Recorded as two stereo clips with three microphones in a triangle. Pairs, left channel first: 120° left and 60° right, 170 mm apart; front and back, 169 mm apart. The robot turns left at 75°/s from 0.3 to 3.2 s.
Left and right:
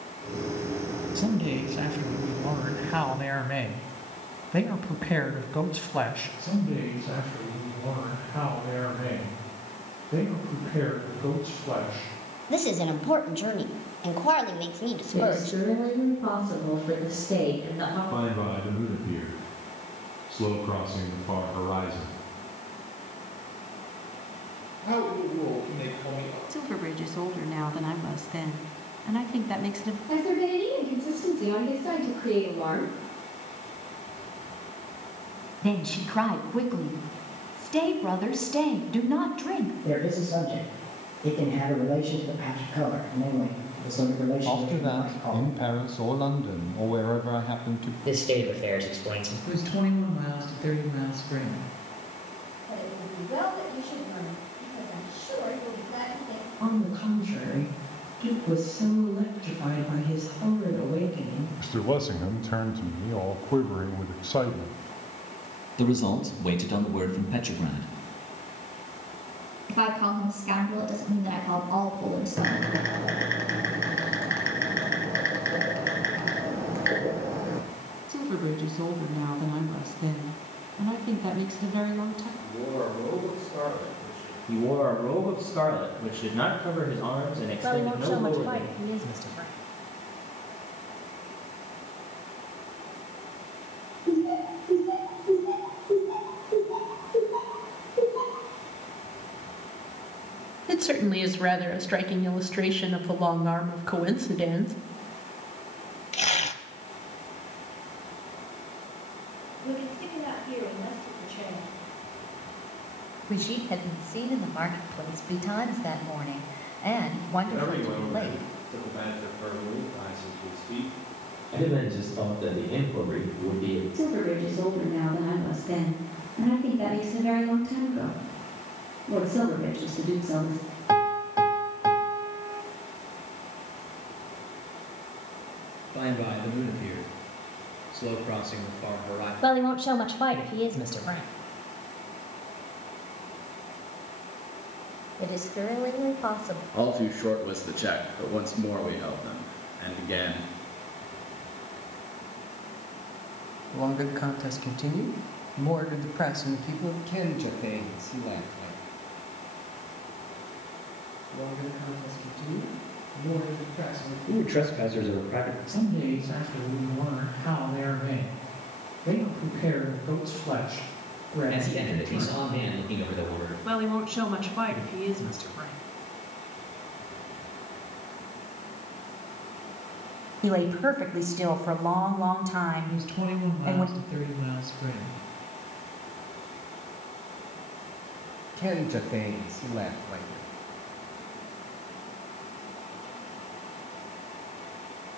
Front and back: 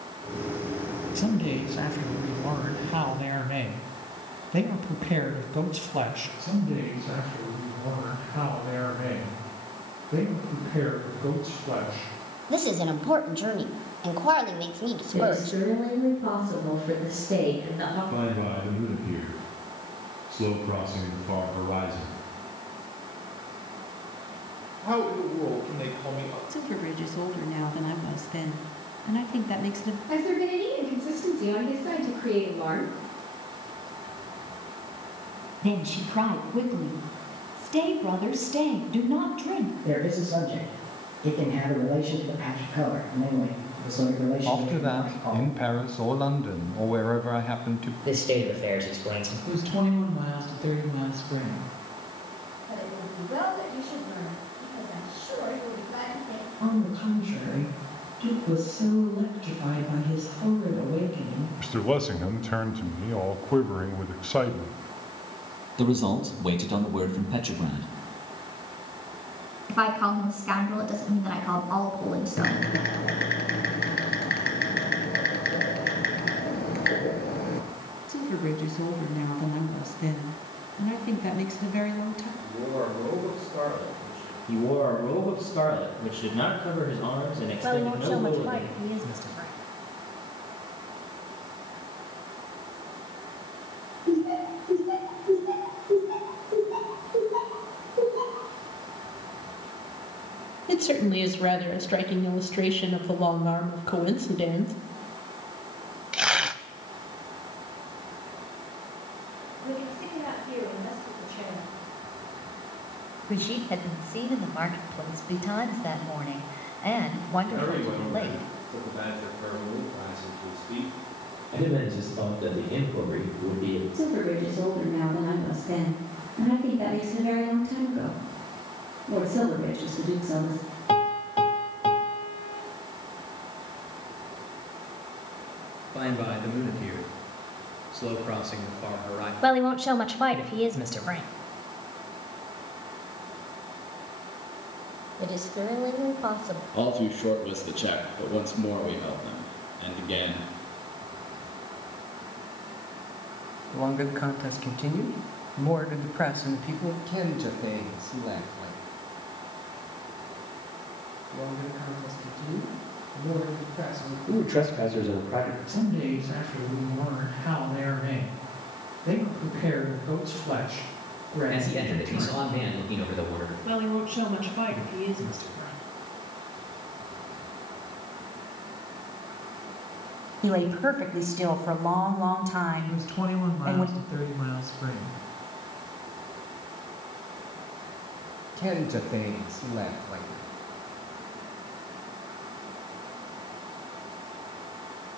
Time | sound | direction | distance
1.1 | a man speaking | 5° right | 1.6 m
6.4 | a man speaking | 160° right | 8.5 m
12.5 | a woman speaking | 140° left | 1.2 m
15.1 | a woman speaking | 175° right | 4.5 m
18.1 | a man speaking | 175° left | 2.5 m
24.8 | a man speaking | 100° left | 5.5 m
26.5 | a woman speaking | 25° left | 1.6 m
30.1 | a woman speaking | straight behind | 9 m
35.6 | a woman speaking | 155° right | 1.8 m
39.8 | a man speaking | 165° right | 8.5 m
44.5 | a man speaking | 80° left | 1.2 m
48.0 | a man speaking | 120° right | 4.5 m
49.5 | a woman speaking | 130° left | 4.5 m
52.7 | a woman speaking | 170° left | 8.5 m
56.6 | a woman speaking | 135° right | 9 m
61.6 | a man speaking | 80° left | 1.3 m
65.8 | a man speaking | 135° left | 1.6 m
69.7 | a woman speaking | 100° right | 3.5 m
72.4 | typing on a keyboard | 15° left | 2 m
78.1 | a woman speaking | 5° right | 1.9 m
82.4 | a man speaking | 170° right | 8.5 m
84.5 | a man speaking | 45° left | 2.5 m
87.6 | a woman speaking | 115° right | 1.1 m
94.1 | laughter | straight behind | 10 m
100.7 | a woman speaking | 25° left | 1.4 m
106.1 | tearing paper | 100° left | 0.5 m
109.6 | a woman speaking | 160° left | 6.5 m
113.3 | a woman speaking | 60° left | 1.6 m
117.5 | a man speaking | 170° right | 9 m
121.5 | a man speaking | 140° right | 9.5 m
123.9 | a woman speaking | 135° right | 5.5 m
130.9 | a piano | 5° right | 1.0 m
135.9 | a man speaking | 95° left | 4 m
139.4 | a woman speaking | 90° left | 1.0 m
145.2 | a woman speaking | 170° left | 1.2 m
146.7 | a man speaking | 45° left | 2.5 m
153.7 | a man speaking | 75° left | 1.5 m
157.1 | a man speaking | 135° left | 1.6 m
161.3 | a man speaking | 110° left | 6 m
164.3 | a man speaking | 115° left | 5 m
165.7 | a man speaking | 175° right | 9 m
171.5 | a man speaking | 80° left | 5.5 m
173.7 | a woman speaking | 145° right | 3 m
180.4 | a woman speaking | 120° right | 1.8 m
182.9 | a woman speaking | 70° right | 2.5 m
188.6 | a man speaking | 125° right | 1.4 m